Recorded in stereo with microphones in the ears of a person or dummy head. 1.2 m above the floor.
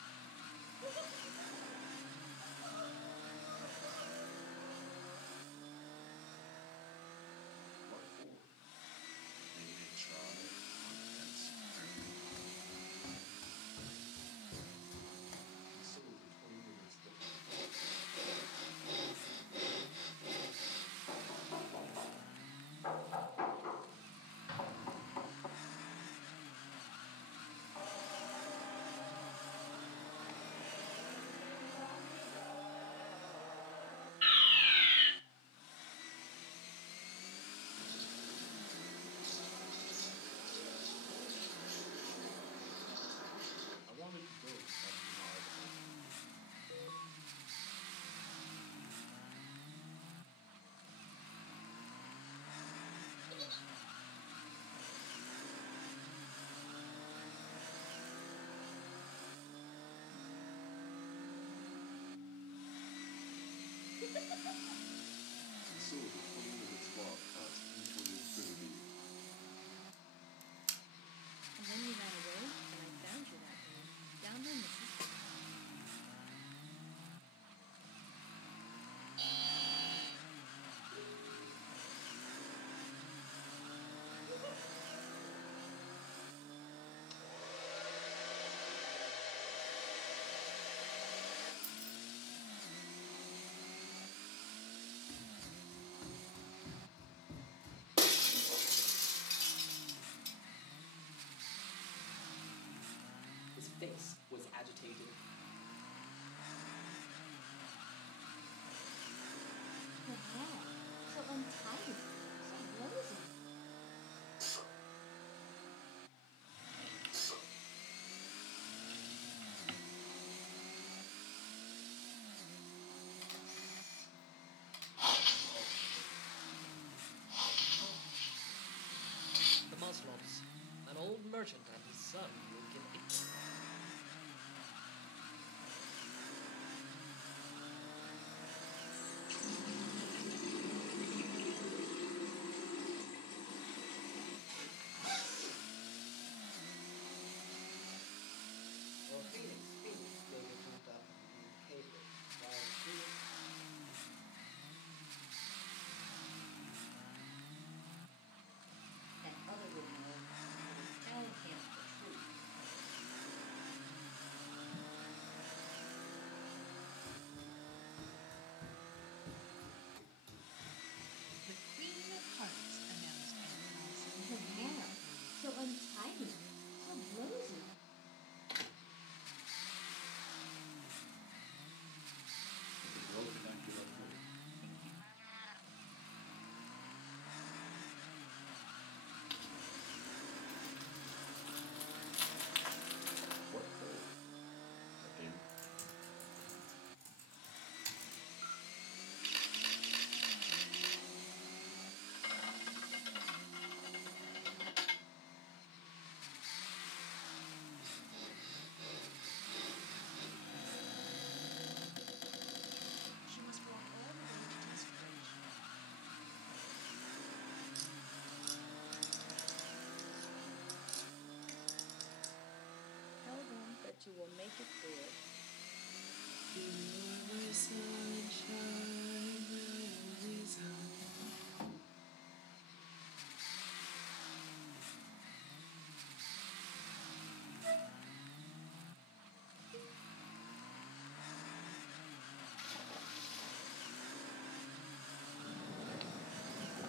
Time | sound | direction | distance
0.8 | laughter | 25° right (ahead or behind) | 0.8 m
2.4 | crying | 80° right | 6.5 m
7.8 | a man speaking | 65° right (ahead or behind) | 2.5 m
12.0 | running footsteps | 15° left (ahead or behind) | 4 m
15.7 | a man speaking | 80° right | 5 m
17.2 | breathing | 30° right (ahead or behind) | 1.1 m
21.1 | knocking | 20° left (ahead or behind) | 2 m
24.5 | an explosion | 20° right (ahead or behind) | 2.5 m
27.8 | singing | 15° left (ahead or behind) | 0.9 m
34.2 | a fire alarm | 35° right (ahead or behind) | 2 m
37.8 | a bird | 75° right (ahead or behind) | 3 m
43.9 | a man speaking | 25° right (ahead or behind) | 1.8 m
46.7 | an alarm | 70° right (ahead or behind) | 1.1 m
53.3 | a giggle | 20° right (ahead or behind) | 1.3 m
60.1 | singing | 65° right (ahead or behind) | 0.7 m
64.0 | a giggle | 40° left (ahead or behind) | 0.7 m
65.7 | a man speaking | 15° left (ahead or behind) | 3 m
67.8 | tape being pulled | 80° right | 1.3 m
71.6 | a woman speaking | 40° right (ahead or behind) | 0.7 m
75.0 | a snare drum | 50° left (ahead or behind) | 0.7 m
79.2 | a buzzer | 55° right (ahead or behind) | 1.5 m
80.9 | a piano | 50° right (ahead or behind) | 1.0 m
84.3 | laughter | 85° right | 4 m
87.1 | a hair dryer | centre (ahead or behind) | 2.5 m
91.6 | keys jangling | 60° right (ahead or behind) | 1.6 m
95.1 | running footsteps | centre (ahead or behind) | 3.5 m
98.0 | breaking glass | 30° right (ahead or behind) | 1.5 m
103.6 | a man speaking | 30° left (ahead or behind) | 2.5 m
110.1 | a woman speaking | 15° right (ahead or behind) | 1.8 m
114.4 | a drill | 85° right | 6.5 m
116.5 | a drawer | 45° right (ahead or behind) | 1.2 m
123.2 | a camera shutter | 40° right (ahead or behind) | 2 m
125.0 | breathing | 15° left (ahead or behind) | 2 m
129.7 | a man speaking | 55° right (ahead or behind) | 0.8 m
133.1 | a chime | 55° left (ahead or behind) | 2 m
138.9 | a running tap | 30° left (ahead or behind) | 1.0 m
144.5 | a zipper | 60° right (ahead or behind) | 4 m
149.1 | a man speaking | 40° left (ahead or behind) | 2.5 m
159.2 | a woman speaking | 45° right (ahead or behind) | 1.8 m
164.7 | a thud | 70° right (ahead or behind) | 6.5 m
167.1 | running footsteps | 70° right (ahead or behind) | 3.5 m
171.5 | a woman speaking | 50° right (ahead or behind) | 1.2 m
174.3 | a woman speaking | 10° right (ahead or behind) | 1.7 m
178.5 | a door slam | 30° right (ahead or behind) | 1.6 m
182.8 | a man speaking | 60° right (ahead or behind) | 1.8 m
185.0 | a cat meowing | 15° right (ahead or behind) | 0.8 m
189.3 | crumpling | 5° right (ahead or behind) | 2.5 m
193.5 | a man speaking | 35° right (ahead or behind) | 1.6 m
195.5 | typing on a keyboard | 75° right (ahead or behind) | 4.5 m
198.4 | a camera shutter | 55° right (ahead or behind) | 1.7 m
202.1 | a rattle | 25° left (ahead or behind) | 0.9 m
207.8 | breathing | 85° right | 5 m
210.4 | a cupboard door | 60° left (ahead or behind) | 2.0 m
213.3 | a woman speaking | 65° right (ahead or behind) | 1.7 m
217.8 | tapping | 60° right (ahead or behind) | 2 m
223.2 | a woman speaking | centre (ahead or behind) | 0.6 m
226.3 | singing | 55° right (ahead or behind) | 1.9 m
231.0 | a drawer | 50° left (ahead or behind) | 2.5 m
237.6 | a flute | 65° right (ahead or behind) | 1.4 m
239.7 | a cowbell | 45° right (ahead or behind) | 0.9 m
242.6 | a splash | 5° left (ahead or behind) | 1.2 m
245.4 | snoring | 20° right (ahead or behind) | 0.6 m